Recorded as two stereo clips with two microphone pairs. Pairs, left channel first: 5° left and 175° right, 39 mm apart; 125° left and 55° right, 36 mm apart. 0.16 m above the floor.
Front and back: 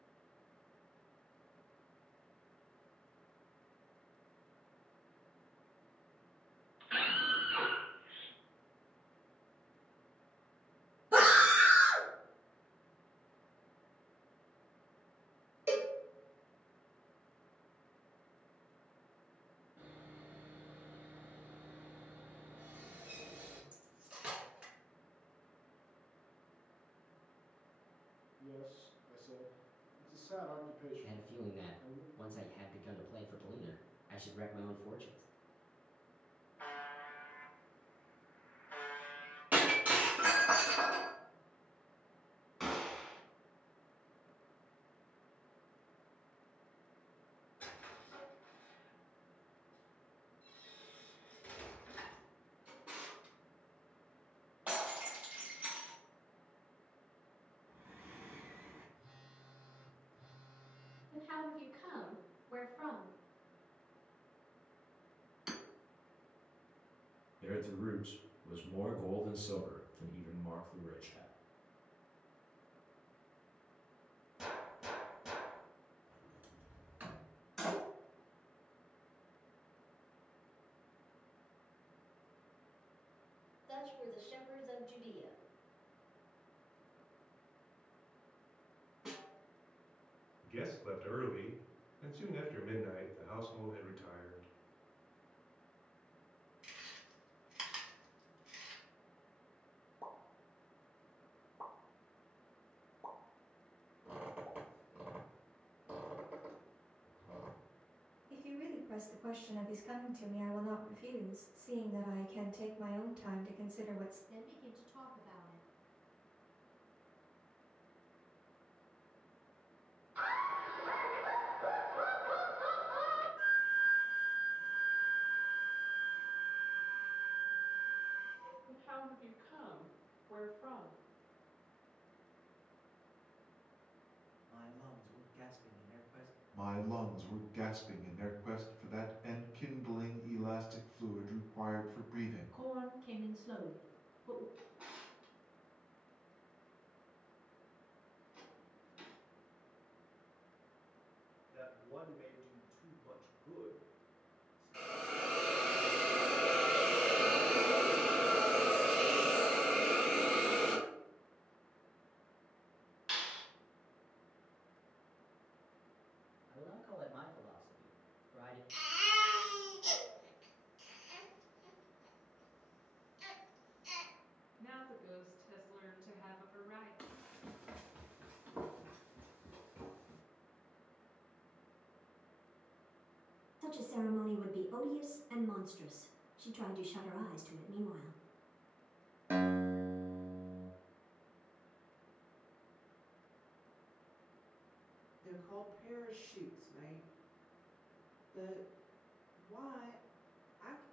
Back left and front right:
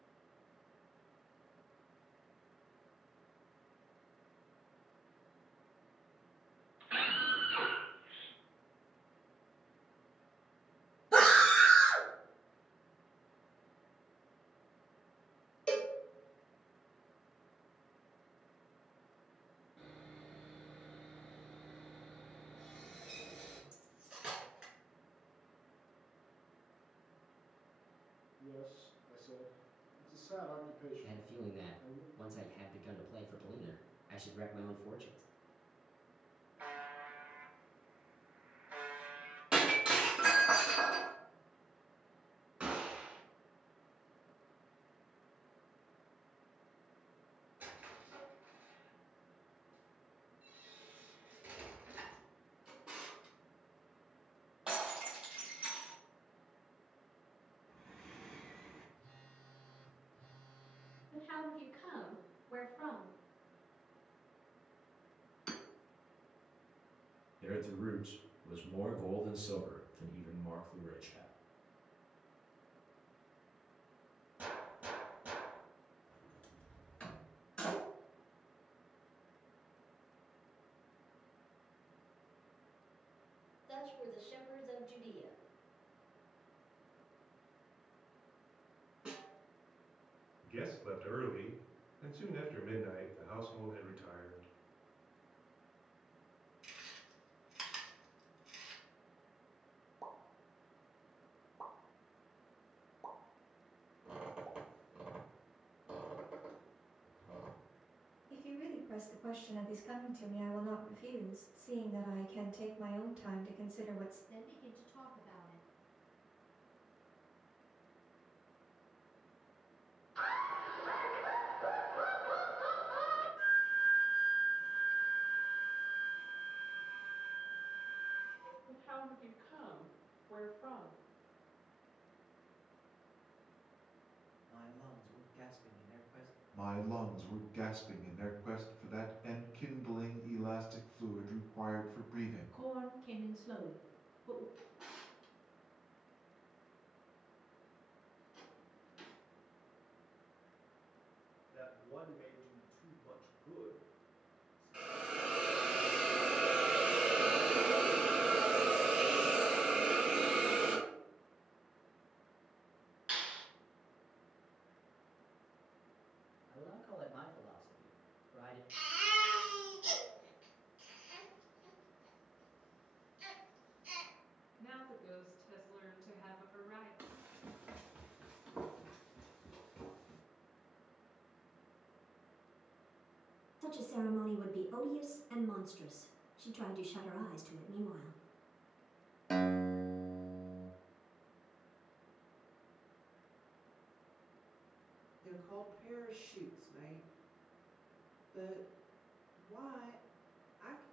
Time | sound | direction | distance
6.8 | a scream | 100° right | 1.8 m
11.1 | a scream | 160° right | 1.9 m
15.7 | a cowbell | 175° right | 1.1 m
19.8 | sawing | 155° right | 0.9 m
23.7 | cutlery clinking | 115° right | 1.1 m
28.4 | a man speaking | 90° left | 1.4 m
31.0 | a man speaking | 5° right | 1.2 m
36.6 | a buzzer | 30° right | 0.6 m
39.5 | breaking glass | 125° right | 1.4 m
42.6 | a gunshot | 75° right | 0.6 m
47.6 | a squeak | 40° right | 0.5 m
52.6 | a drawer | 120° right | 1.7 m
54.7 | breaking glass | 125° right | 1.6 m
57.6 | breathing | 160° right | 0.9 m
59.0 | a phone buzzing | 130° left | 1.3 m
61.1 | a woman speaking | 130° left | 1.8 m
65.5 | hammering | 125° left | 0.6 m
67.4 | a man speaking | 20° right | 1.3 m
74.4 | a gunshot | 95° right | 1.4 m
76.1 | a sliding door | 170° left | 1.2 m
77.6 | a door slam | 85° left | 0.8 m
83.7 | a woman speaking | 95° right | 1.3 m
89.0 | a snare drum | 100° right | 0.8 m
90.4 | a man speaking | 60° right | 1.1 m
96.6 | chewing | 125° right | 0.8 m
100.0 | a pop | 140° right | 0.6 m
104.0 | a squeak | 120° right | 1.4 m
108.3 | a woman speaking | 120° right | 1.9 m
114.3 | a woman speaking | 130° left | 1.5 m
120.2 | laughter | 175° right | 1.4 m
123.4 | a flute | 150° right | 1.6 m
128.7 | a woman speaking | 160° right | 1.9 m
134.5 | a man speaking | 135° right | 1.8 m
136.5 | a man speaking | 100° left | 1.1 m
142.5 | a woman speaking | 120° right | 1.2 m
144.6 | a drawer | 125° right | 0.9 m
151.5 | a man speaking | 135° left | 1.3 m
154.7 | a hiss | 55° right | 1.2 m
163.1 | a clap | 95° right | 1.6 m
166.5 | a man speaking | 175° right | 1.4 m
168.7 | a baby crying | 90° right | 1.6 m
174.6 | a woman speaking | 135° right | 1.2 m
177.0 | running footsteps | 60° right | 0.6 m
183.6 | a woman speaking | 145° right | 1.0 m
189.3 | a guitar | 160° right | 0.5 m
195.2 | a woman speaking | 15° right | 1.1 m